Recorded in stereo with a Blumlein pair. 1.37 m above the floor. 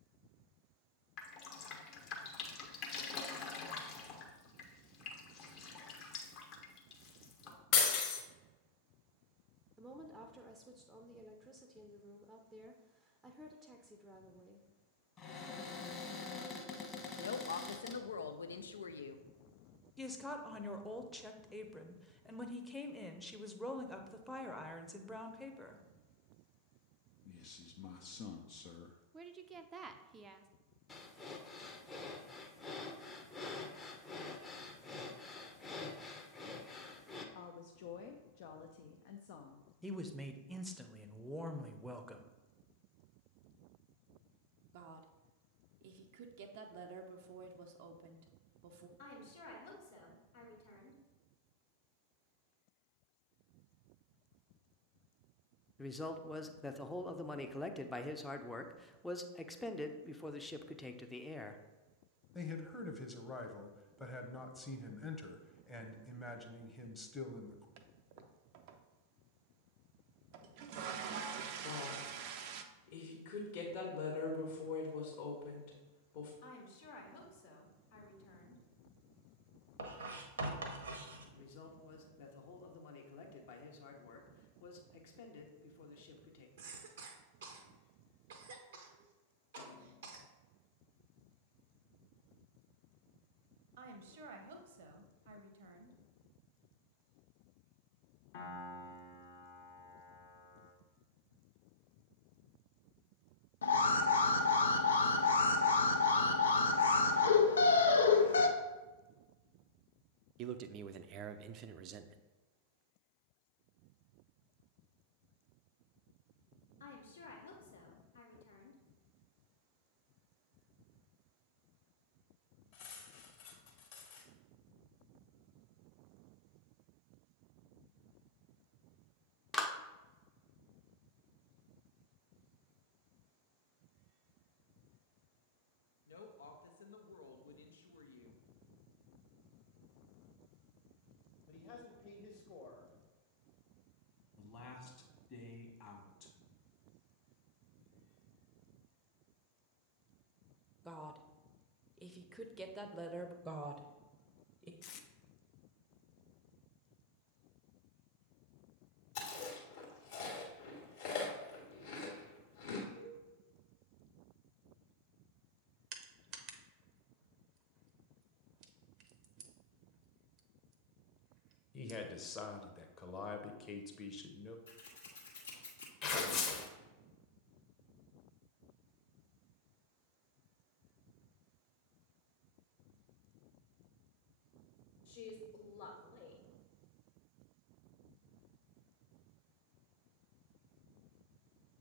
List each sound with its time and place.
1.2 s dripping: 40° left, 1.0 m
7.7 s breaking glass: 40° left, 1.8 m
9.8 s a woman speaking: 10° right, 0.6 m
15.2 s a cupboard door: 25° left, 1.2 m
17.2 s a woman speaking: 70° left, 0.5 m
20.0 s a woman speaking: 5° left, 0.8 m
27.2 s a man speaking: 45° left, 0.5 m
29.1 s a woman speaking: 20° right, 0.5 m
30.9 s breathing: 15° left, 0.8 m
37.4 s a woman speaking: 50° left, 0.5 m
39.8 s a man speaking: straight ahead, 0.7 m
44.7 s a woman speaking: 50° right, 0.6 m
49.0 s a woman speaking: 60° left, 1.5 m
55.8 s a man speaking: 5° left, 0.6 m
62.4 s a man speaking: 10° left, 0.9 m
67.8 s a toilet flushing: 45° right, 0.5 m
71.6 s a woman speaking: 50° left, 1.4 m
76.4 s a woman speaking: 60° left, 1.6 m
79.8 s writing: 70° right, 1.0 m
81.3 s a man speaking: 50° left, 1.1 m
86.6 s a cough: 65° right, 0.7 m
89.6 s a snare drum: 60° left, 1.4 m
93.8 s a woman speaking: 55° right, 0.9 m
98.3 s a piano: 50° left, 1.2 m
103.6 s an alarm: 70° left, 0.6 m
110.4 s a man speaking: 35° right, 0.5 m
116.8 s a woman speaking: 70° left, 1.3 m
122.7 s cutlery clinking: 50° left, 1.7 m
129.5 s a clap: 10° left, 0.7 m
136.1 s a woman speaking: 65° left, 0.6 m
141.5 s a man speaking: 35° left, 1.2 m
144.4 s a man speaking: 35° left, 1.5 m
150.8 s a woman speaking: 5° right, 0.7 m
153.4 s a woman speaking: 10° right, 0.8 m
154.8 s tape being pulled: 40° left, 0.6 m
159.2 s chewing: 55° left, 1.5 m
162.9 s a cowbell: 35° left, 1.5 m
165.9 s crushing: 35° right, 0.7 m
171.7 s a man speaking: 25° left, 0.9 m
174.7 s scissors: 70° left, 1.2 m
176.0 s tearing paper: 35° left, 1.1 m
185.1 s a woman speaking: 55° left, 1.5 m